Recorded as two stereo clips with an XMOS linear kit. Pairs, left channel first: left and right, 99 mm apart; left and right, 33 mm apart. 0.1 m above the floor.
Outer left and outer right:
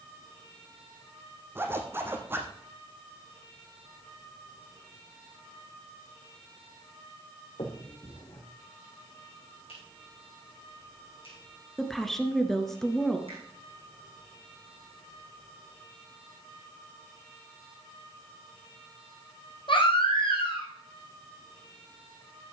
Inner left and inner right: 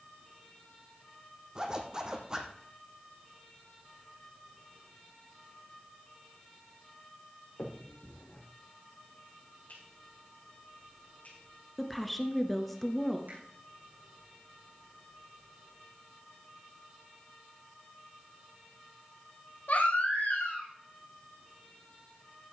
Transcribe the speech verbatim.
The passion rebuilds the world.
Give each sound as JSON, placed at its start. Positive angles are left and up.
{"t": 1.6, "sound": "a zipper", "side_deg": -25, "distance_m": 1.5}
{"t": 7.6, "sound": "a finger snap", "side_deg": 65, "distance_m": 6.0}
{"t": 11.8, "sound": "a woman speaking", "side_deg": 5, "distance_m": 1.2}
{"t": 13.3, "sound": "a finger snap", "side_deg": -75, "distance_m": 5.0}
{"t": 19.7, "sound": "a baby crying", "side_deg": 55, "distance_m": 2.5}